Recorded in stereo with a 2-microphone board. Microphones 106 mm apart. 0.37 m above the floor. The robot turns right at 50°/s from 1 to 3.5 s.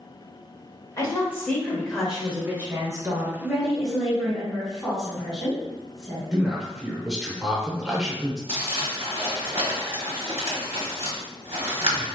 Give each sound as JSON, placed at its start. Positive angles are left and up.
{"t": 1.0, "sound": "a woman speaking", "azimuth_deg": 130, "distance_m": 1.0}
{"t": 3.4, "sound": "a woman speaking", "side_deg": 0, "distance_m": 1.5}
{"t": 6.3, "sound": "a man speaking", "side_deg": -5, "distance_m": 0.9}
{"t": 8.5, "sound": "crumpling", "side_deg": -70, "distance_m": 1.0}